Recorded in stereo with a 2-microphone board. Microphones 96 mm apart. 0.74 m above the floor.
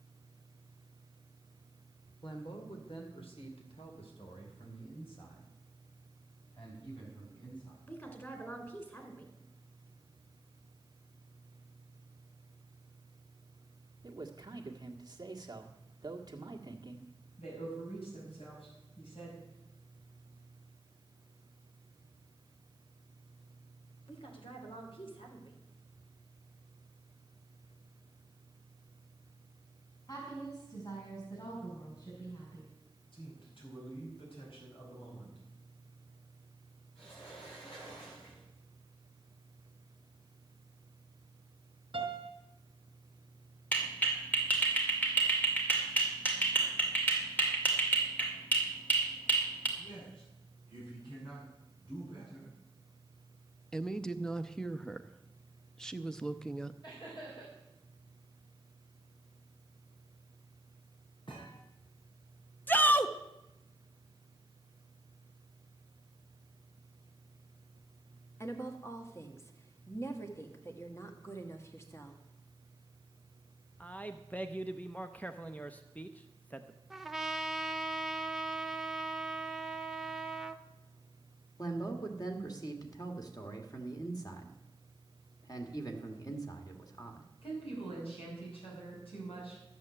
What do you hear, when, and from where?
2.2 s a man speaking: 55° left (ahead or behind), 2 m
7.9 s a woman speaking: 25° left (ahead or behind), 2.5 m
14.0 s a man speaking: 45° right (ahead or behind), 1.6 m
17.4 s a woman speaking: 80° left, 6 m
24.1 s a woman speaking: 70° left (ahead or behind), 3 m
30.1 s a woman speaking: 45° left (ahead or behind), 5 m
33.1 s a man speaking: 65° left (ahead or behind), 4.5 m
37.0 s a sliding door: 60° left (ahead or behind), 9 m
41.9 s a piano: 65° right (ahead or behind), 1.6 m
43.7 s a clap: 20° left (ahead or behind), 2.5 m
49.8 s a man speaking: 65° left (ahead or behind), 6.5 m
53.7 s a woman speaking: 5° left (ahead or behind), 0.6 m
56.8 s laughter: 50° left (ahead or behind), 3.5 m
61.3 s a thud: 60° left (ahead or behind), 4.5 m
62.7 s a shout: 20° left (ahead or behind), 0.6 m
68.4 s a woman speaking: 30° left (ahead or behind), 1.3 m
73.8 s a man speaking: 15° left (ahead or behind), 0.6 m
76.9 s a trumpet: 5° right (ahead or behind), 0.7 m
81.6 s a man speaking: 40° left (ahead or behind), 1.6 m
87.4 s a woman speaking: 75° left (ahead or behind), 6.5 m